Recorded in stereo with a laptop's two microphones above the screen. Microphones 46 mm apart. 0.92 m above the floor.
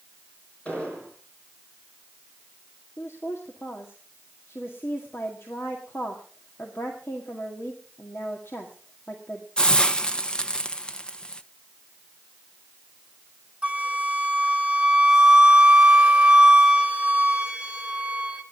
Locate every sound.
0.7 s an explosion: 25° left (ahead or behind), 4.5 m
3.0 s a woman speaking: 65° left (ahead or behind), 1.9 m
9.6 s a hiss: 20° left (ahead or behind), 0.7 m
13.6 s a flute: 25° right (ahead or behind), 1.0 m